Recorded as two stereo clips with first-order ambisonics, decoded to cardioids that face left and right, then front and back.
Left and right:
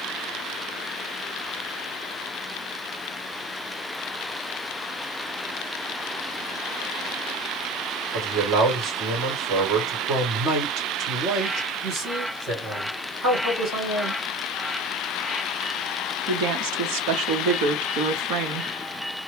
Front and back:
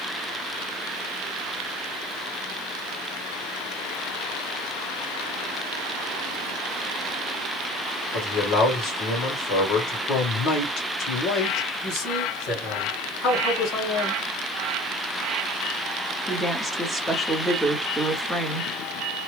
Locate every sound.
8.1 s a man speaking: 40° right, 1.8 m
10.1 s a man speaking: 45° right, 1.6 m
11.8 s a man speaking: 45° right, 1.8 m
16.3 s a woman speaking: 85° right, 1.0 m